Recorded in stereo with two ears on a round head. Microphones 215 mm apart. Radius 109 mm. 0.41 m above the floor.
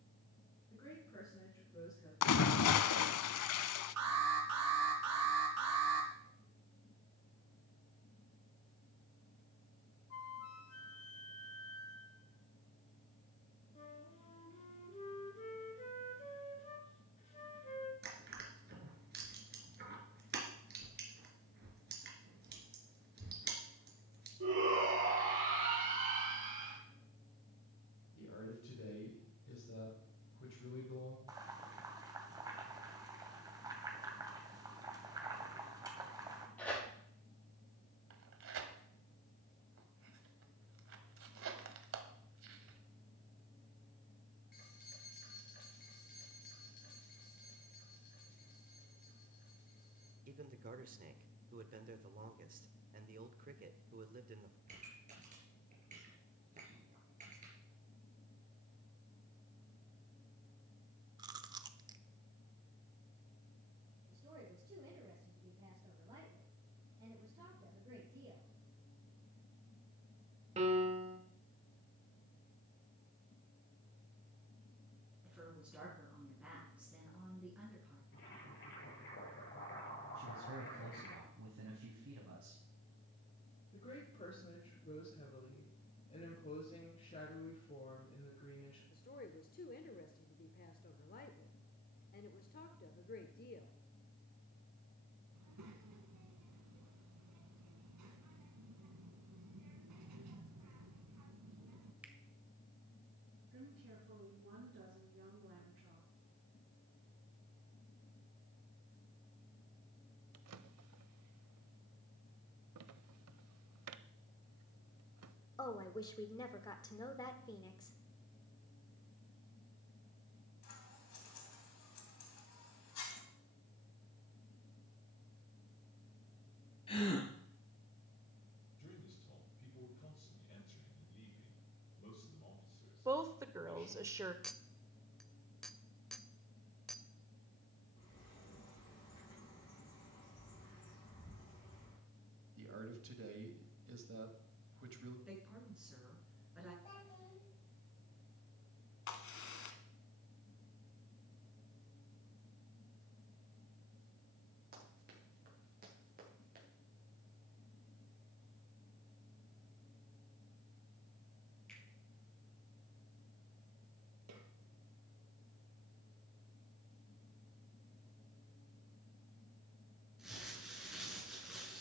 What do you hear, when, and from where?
0.7 s a woman speaking: 15° left (ahead or behind), 7 m
2.2 s a splash: 70° left (ahead or behind), 0.6 m
4.0 s an alarm: 75° right (ahead or behind), 4 m
10.1 s a flute: 65° left (ahead or behind), 1.5 m
13.8 s a flute: 30° left (ahead or behind), 2.5 m
18.0 s crushing: 45° right (ahead or behind), 3.5 m
24.4 s a shout: 55° right (ahead or behind), 8 m
28.1 s a man speaking: 55° left (ahead or behind), 3 m
31.3 s boiling: 15° right (ahead or behind), 2.5 m
36.6 s tearing paper: 5° left (ahead or behind), 7.5 m
38.1 s tearing paper: 60° right (ahead or behind), 1.7 m
44.5 s keys jangling: 40° left (ahead or behind), 5 m
50.3 s a man speaking: 35° right (ahead or behind), 1.3 m
54.7 s a pop: 35° right (ahead or behind), 5 m
61.2 s chewing: 20° right (ahead or behind), 0.7 m
64.1 s a woman speaking: 25° right (ahead or behind), 7 m
70.6 s a piano: 30° right (ahead or behind), 1.4 m
75.2 s a woman speaking: 5° right (ahead or behind), 6.5 m
78.1 s boiling: 55° left (ahead or behind), 8 m
80.2 s a man speaking: 65° right (ahead or behind), 2.5 m
83.7 s a woman speaking: 30° left (ahead or behind), 9 m
88.9 s a woman speaking: 40° left (ahead or behind), 1.0 m
95.3 s a child speaking: 75° right (ahead or behind), 2.5 m
102.0 s a finger snap: 5° right (ahead or behind), 1.6 m
103.5 s a woman speaking: 55° right (ahead or behind), 7 m
110.3 s a drawer: 70° right (ahead or behind), 0.8 m
115.6 s a woman speaking: 15° left (ahead or behind), 1.4 m
120.6 s scissors: 70° left (ahead or behind), 3 m
126.9 s a gasp: 25° left (ahead or behind), 2.5 m
128.8 s a man speaking: 40° left (ahead or behind), 9 m
133.1 s a woman speaking: 15° right (ahead or behind), 0.9 m
134.4 s a clink: centre (ahead or behind), 0.7 m
137.9 s a bird: 25° left (ahead or behind), 9 m
142.6 s a man speaking: 55° right (ahead or behind), 2.5 m
145.3 s a woman speaking: 5° right (ahead or behind), 5.5 m
146.8 s a child speaking: 25° left (ahead or behind), 10 m
149.1 s a crack: 60° left (ahead or behind), 1.5 m
154.7 s running footsteps: 40° right (ahead or behind), 8 m
161.7 s a finger snap: 5° left (ahead or behind), 7 m
164.3 s a snare drum: 80° right, 3 m
170.2 s crumpling: centre (ahead or behind), 6 m